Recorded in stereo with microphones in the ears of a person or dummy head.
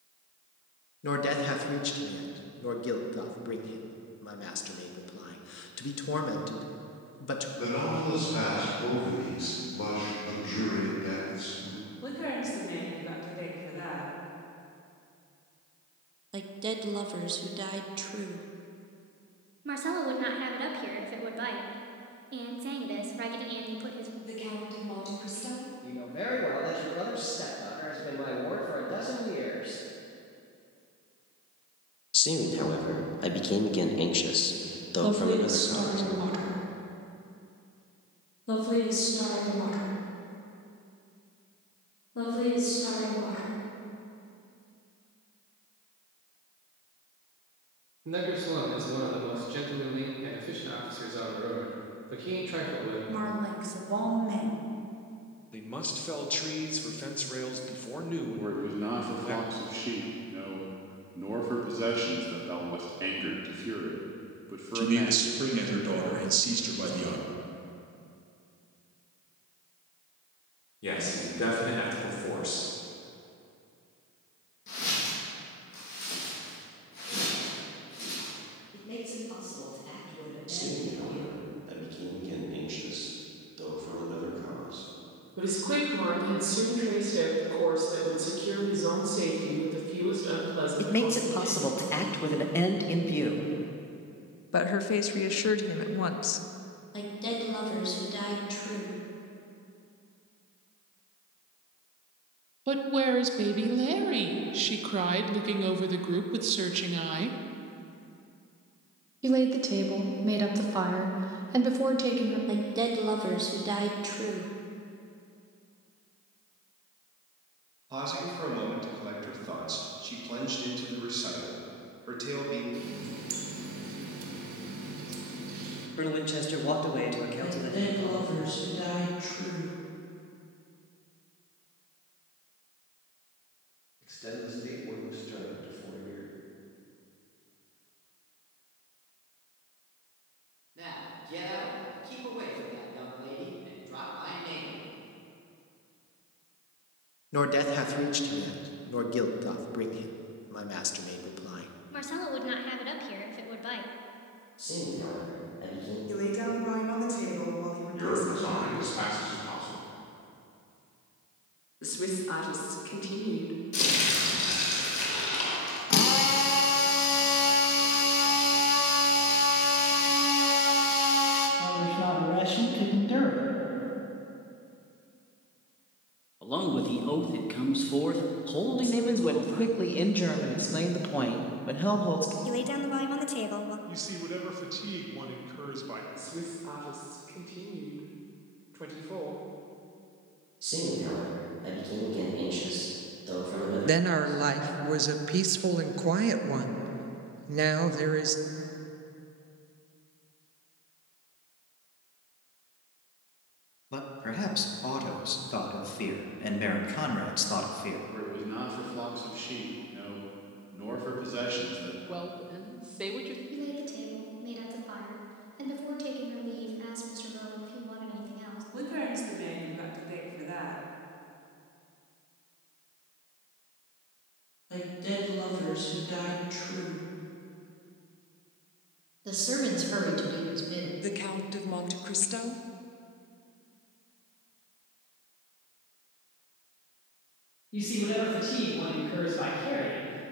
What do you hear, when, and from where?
1.0 s a man speaking: 65° left (ahead or behind), 0.7 m
7.6 s a man speaking: 70° left (ahead or behind), 1.4 m
12.0 s a woman speaking: 20° left (ahead or behind), 2 m
16.3 s a woman speaking: 25° right (ahead or behind), 0.5 m
19.6 s a woman speaking: 45° right (ahead or behind), 0.7 m
24.2 s a woman speaking: 35° left (ahead or behind), 1.8 m
25.8 s a man speaking: 30° left (ahead or behind), 0.9 m
32.1 s a man speaking: 30° left (ahead or behind), 0.7 m
35.0 s a woman speaking: 35° right (ahead or behind), 1.2 m
38.5 s a woman speaking: 60° left (ahead or behind), 2.0 m
42.1 s a woman speaking: 70° left (ahead or behind), 1.7 m
48.0 s a man speaking: 60° right (ahead or behind), 0.9 m
53.1 s a woman speaking: 60° right (ahead or behind), 1.3 m
55.5 s a man speaking: 10° left (ahead or behind), 0.8 m
58.4 s a man speaking: 15° right (ahead or behind), 0.6 m
64.8 s a man speaking: 50° right (ahead or behind), 1.1 m
70.8 s a man speaking: 70° left (ahead or behind), 1.4 m
74.7 s footsteps: 40° left (ahead or behind), 2.5 m; by 78.3 s 55° left (ahead or behind), 5 m
78.7 s a man speaking: 25° left (ahead or behind), 1.8 m
80.5 s a man speaking: 40° right (ahead or behind), 2.5 m
85.4 s a woman speaking: 85° right, 2.5 m
90.8 s a man speaking: 15° left (ahead or behind), 0.7 m
94.5 s a woman speaking: 75° left (ahead or behind), 0.5 m
96.9 s a woman speaking: 25° left (ahead or behind), 1.9 m
102.7 s a woman speaking: 35° right (ahead or behind), 0.6 m
109.2 s a woman speaking: 20° right (ahead or behind), 0.6 m
112.5 s a woman speaking: 20° right (ahead or behind), 0.5 m
117.9 s a man speaking: 25° right (ahead or behind), 1.7 m
122.7 s a running tap: 55° right (ahead or behind), 1.3 m
126.0 s a man speaking: 40° left (ahead or behind), 0.7 m
127.4 s a woman speaking: 80° left, 1.9 m
134.0 s a man speaking: 15° left (ahead or behind), 2.5 m
140.8 s a man speaking: 60° right (ahead or behind), 2.5 m
147.3 s a man speaking: 80° left, 0.7 m
151.9 s a woman speaking: 40° left (ahead or behind), 0.8 m
154.6 s a man speaking: 60° left (ahead or behind), 1.3 m
156.1 s a woman speaking: 70° left (ahead or behind), 1.6 m
157.9 s a man speaking: 35° left (ahead or behind), 1.5 m
161.8 s a woman speaking: 65° left (ahead or behind), 1.2 m
163.7 s crumpling: 40° left (ahead or behind), 1.6 m
165.9 s a drill: 60° left (ahead or behind), 0.9 m
171.6 s a man speaking: 35° left (ahead or behind), 1.0 m
176.4 s a man speaking: 10° left (ahead or behind), 0.6 m
178.8 s a woman speaking: 10° left (ahead or behind), 0.7 m
182.4 s a woman speaking: 35° left (ahead or behind), 0.5 m
183.9 s a man speaking: 20° right (ahead or behind), 1.0 m
186.1 s a woman speaking: 10° right (ahead or behind), 0.7 m
190.6 s a man speaking: 30° right (ahead or behind), 1.7 m
193.8 s a woman speaking: 55° right (ahead or behind), 0.5 m
203.9 s a man speaking: 50° left (ahead or behind), 0.8 m
208.1 s a man speaking: 10° right (ahead or behind), 1.4 m
212.1 s a woman speaking: 5° right (ahead or behind), 0.6 m
213.5 s a woman speaking: 55° right (ahead or behind), 2 m
218.7 s a woman speaking: 80° right, 1.7 m
224.7 s a woman speaking: 60° left (ahead or behind), 2.5 m
229.2 s a woman speaking: 30° right (ahead or behind), 1.5 m
231.0 s a woman speaking: 50° left (ahead or behind), 0.5 m
237.7 s a man speaking: 45° left (ahead or behind), 1.4 m